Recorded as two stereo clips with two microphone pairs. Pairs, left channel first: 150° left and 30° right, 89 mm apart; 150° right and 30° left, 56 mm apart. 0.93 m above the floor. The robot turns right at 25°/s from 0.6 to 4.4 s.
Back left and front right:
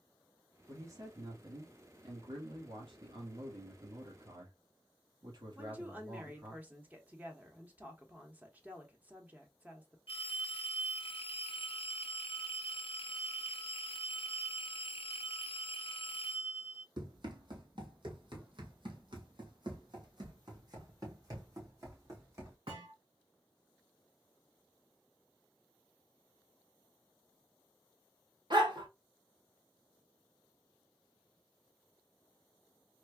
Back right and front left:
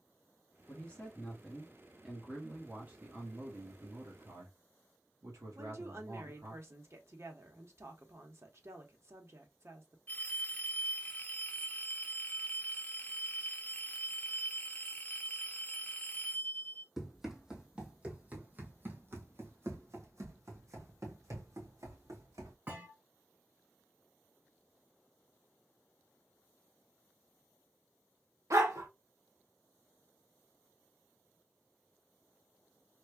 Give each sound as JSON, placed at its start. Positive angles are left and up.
{"t": 0.7, "sound": "a man speaking", "azimuth_deg": -85, "distance_m": 1.6}
{"t": 5.5, "sound": "a woman speaking", "azimuth_deg": 40, "distance_m": 1.3}
{"t": 10.1, "sound": "a phone ringing", "azimuth_deg": 150, "distance_m": 0.7}
{"t": 17.0, "sound": "running footsteps", "azimuth_deg": -55, "distance_m": 1.9}
{"t": 22.7, "sound": "a thud", "azimuth_deg": -25, "distance_m": 2.5}
{"t": 28.5, "sound": "a dog barking", "azimuth_deg": 0, "distance_m": 1.2}